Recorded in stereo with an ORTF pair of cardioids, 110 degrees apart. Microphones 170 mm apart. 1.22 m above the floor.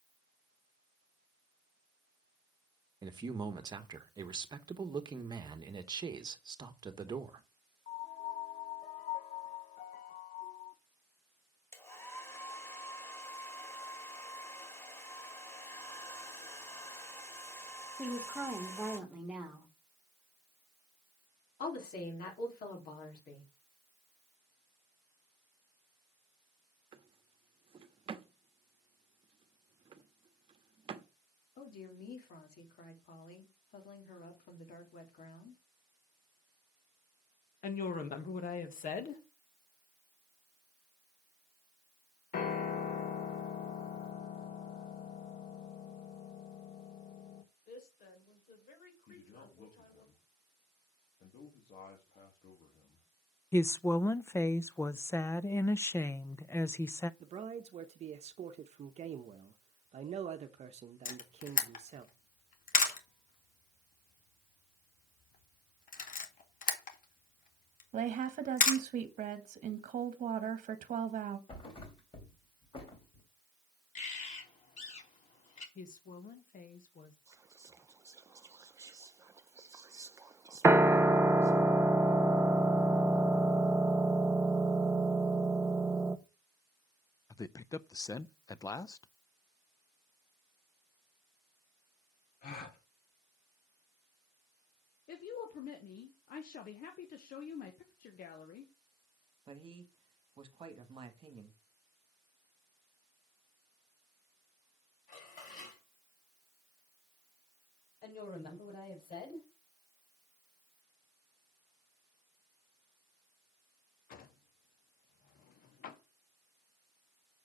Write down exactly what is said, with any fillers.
In a few moments after, a respectable-looking man in a chaise stopped at the door. He was crying violently now. All the same, that old fellow bothers me. Oh, dear me, Phronsie, cried Polly, puzzling her up from the dark, wet ground. And you'll remember what I have said? This, then, was the very creature he did not look at him, and though his eyes passed over him, his swollen face was sad and ashamed as he sat. The brides were to be escorted from Gamewell by no other person than the king himself. Lay half a dozen sweetbreads in cold water for twelve hours. His swollen face was... Have they picked up the scent at last? If you will permit me, I shall be happy to show you my picture gallery. But he was quite of my opinion. And you'll remember what I have said?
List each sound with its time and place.
3.0 s a man speaking: 25° right, 1.4 m
7.9 s a piano: 55° left, 0.8 m
11.7 s a hair dryer: 15° left, 3 m
18.0 s a woman speaking: 10° right, 2.5 m
21.6 s a woman speaking: 60° left, 3.5 m
26.9 s a drawer: 35° right, 1.2 m
31.6 s a woman speaking: 65° left, 3 m
37.6 s a woman speaking: 55° left, 1.8 m
42.3 s a piano: 55° left, 1.5 m
47.7 s a woman speaking: 70° left, 4.5 m
49.1 s a man speaking: 65° left, 2.5 m
53.5 s a woman speaking: 15° left, 0.6 m
57.2 s a man speaking: 40° right, 1.0 m
61.0 s a camera shutter: 50° left, 2.0 m
67.9 s a woman speaking: 45° right, 1.3 m
71.5 s a thud: 35° left, 3 m
74.0 s a bird: 50° left, 4 m
75.8 s a woman speaking: 50° left, 1.7 m
77.3 s whispering: 20° right, 0.9 m
80.6 s a piano: 15° right, 0.8 m
87.3 s a man speaking: 20° left, 0.5 m
92.4 s a gasp: 65° left, 3.5 m
95.1 s a woman speaking: 65° left, 1.1 m
99.5 s a man speaking: 30° right, 1.8 m
105.1 s dishes clattering: 50° left, 5 m
108.0 s a woman speaking: 55° left, 5 m
114.1 s a drawer: 60° left, 1.3 m